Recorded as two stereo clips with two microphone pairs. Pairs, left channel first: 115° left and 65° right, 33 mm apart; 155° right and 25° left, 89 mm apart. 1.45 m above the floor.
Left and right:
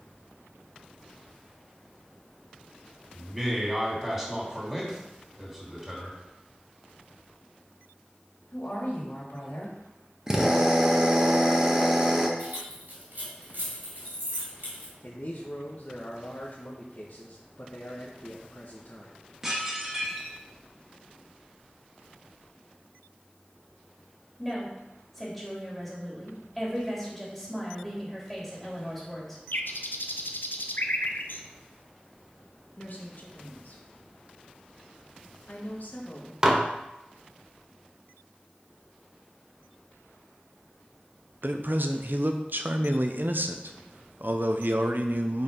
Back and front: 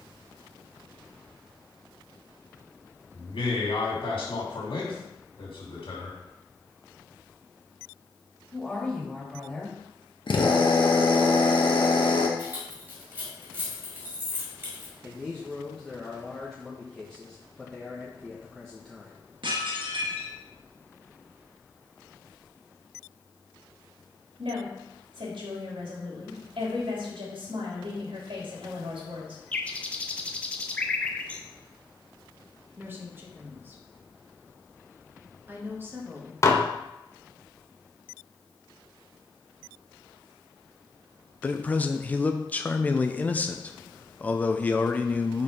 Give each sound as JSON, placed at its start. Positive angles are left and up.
{"t": 3.1, "sound": "a man speaking", "azimuth_deg": -140, "distance_m": 2.5}
{"t": 8.5, "sound": "a woman speaking", "azimuth_deg": 130, "distance_m": 3.0}
{"t": 10.3, "sound": "a drill", "azimuth_deg": -135, "distance_m": 1.1}
{"t": 12.4, "sound": "keys jangling", "azimuth_deg": -40, "distance_m": 3.5}
{"t": 15.0, "sound": "a man speaking", "azimuth_deg": 120, "distance_m": 1.0}
{"t": 19.4, "sound": "dishes clattering", "azimuth_deg": 15, "distance_m": 1.3}
{"t": 24.4, "sound": "a woman speaking", "azimuth_deg": 30, "distance_m": 3.0}
{"t": 29.5, "sound": "a bird", "azimuth_deg": 130, "distance_m": 0.7}
{"t": 32.8, "sound": "a woman speaking", "azimuth_deg": 90, "distance_m": 1.6}
{"t": 36.4, "sound": "dishes clattering", "azimuth_deg": -130, "distance_m": 0.8}
{"t": 41.4, "sound": "a man speaking", "azimuth_deg": -85, "distance_m": 0.7}